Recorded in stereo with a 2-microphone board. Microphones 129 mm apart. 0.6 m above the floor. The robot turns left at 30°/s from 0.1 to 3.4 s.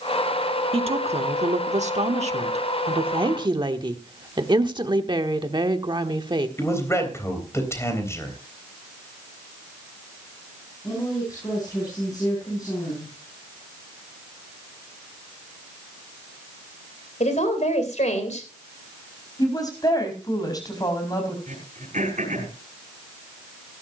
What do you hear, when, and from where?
0.7 s a woman speaking: 60° right, 1.2 m; by 6.5 s 140° right, 1.2 m
6.6 s a man speaking: 20° left (ahead or behind), 3.5 m
10.8 s a woman speaking: 30° left (ahead or behind), 6.5 m
17.2 s a woman speaking: 65° left (ahead or behind), 3 m
19.4 s a woman speaking: 30° left (ahead or behind), 4.5 m
21.5 s throat clearing: 80° right, 5 m